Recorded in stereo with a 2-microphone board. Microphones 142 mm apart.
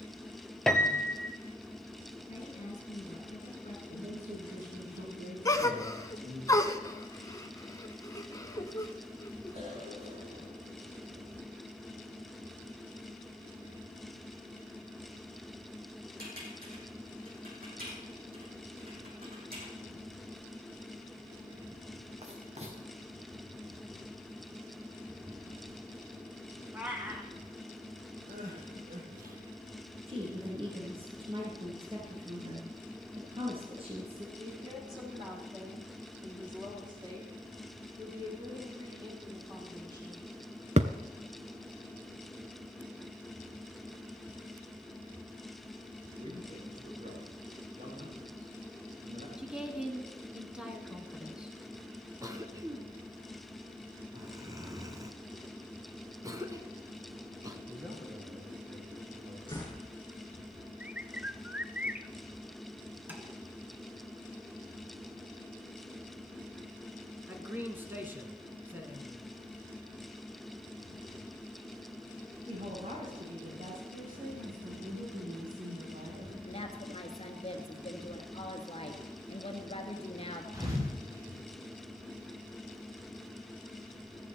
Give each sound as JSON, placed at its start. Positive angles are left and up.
{"t": 0.7, "sound": "a piano", "side_deg": 5, "distance_m": 0.8}
{"t": 2.3, "sound": "a woman speaking", "side_deg": 50, "distance_m": 2.5}
{"t": 3.9, "sound": "a man speaking", "side_deg": -75, "distance_m": 9.0}
{"t": 5.5, "sound": "a gasp", "side_deg": 25, "distance_m": 1.0}
{"t": 9.5, "sound": "a cough", "side_deg": -50, "distance_m": 9.0}
{"t": 16.2, "sound": "typing on a keyboard", "side_deg": -80, "distance_m": 6.0}
{"t": 22.2, "sound": "writing", "side_deg": -50, "distance_m": 3.0}
{"t": 26.7, "sound": "a cat meowing", "side_deg": -10, "distance_m": 2.5}
{"t": 28.3, "sound": "crying", "side_deg": -75, "distance_m": 3.0}
{"t": 30.1, "sound": "a woman speaking", "side_deg": -35, "distance_m": 3.0}
{"t": 34.4, "sound": "a woman speaking", "side_deg": -30, "distance_m": 5.5}
{"t": 40.8, "sound": "a thud", "side_deg": -50, "distance_m": 0.6}
{"t": 46.2, "sound": "a man speaking", "side_deg": -60, "distance_m": 6.5}
{"t": 49.4, "sound": "a woman speaking", "side_deg": -5, "distance_m": 1.6}
{"t": 52.2, "sound": "a cough", "side_deg": -25, "distance_m": 1.5}
{"t": 57.7, "sound": "a man speaking", "side_deg": -35, "distance_m": 5.5}
{"t": 59.5, "sound": "a door slam", "side_deg": 30, "distance_m": 6.0}
{"t": 60.8, "sound": "a bird", "side_deg": -10, "distance_m": 0.6}
{"t": 63.1, "sound": "tapping", "side_deg": -15, "distance_m": 2.5}
{"t": 67.3, "sound": "a man speaking", "side_deg": -15, "distance_m": 1.4}
{"t": 72.5, "sound": "a woman speaking", "side_deg": -65, "distance_m": 8.0}
{"t": 73.9, "sound": "a woman speaking", "side_deg": -70, "distance_m": 7.5}
{"t": 76.4, "sound": "a woman speaking", "side_deg": 40, "distance_m": 1.9}
{"t": 80.5, "sound": "a thud", "side_deg": -20, "distance_m": 5.0}